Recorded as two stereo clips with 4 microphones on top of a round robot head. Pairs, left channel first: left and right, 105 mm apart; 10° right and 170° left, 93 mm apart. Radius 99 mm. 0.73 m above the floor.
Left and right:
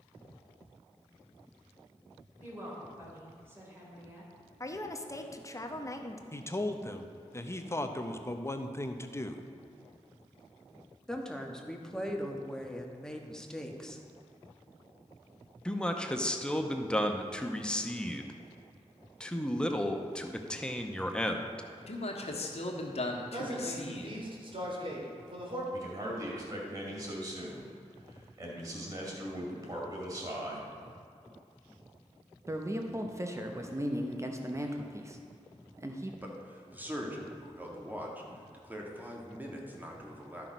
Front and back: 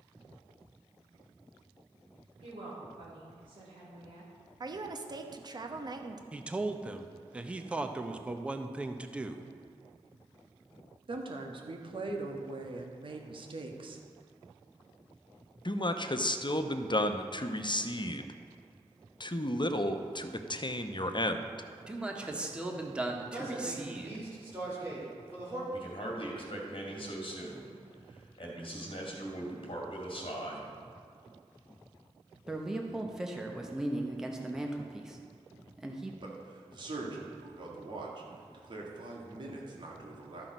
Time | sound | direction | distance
2.4 | a woman speaking | 155° right | 4 m
4.6 | a woman speaking | 140° left | 1.1 m
6.3 | a man speaking | 105° left | 0.8 m
11.1 | a woman speaking | 175° left | 1.3 m
15.7 | a man speaking | 10° left | 0.7 m
21.9 | a man speaking | 90° left | 1.5 m
23.3 | a man speaking | 125° right | 3 m
25.7 | a man speaking | 35° right | 2.5 m
32.5 | a man speaking | 110° right | 1.0 m
36.2 | a man speaking | 160° right | 1.9 m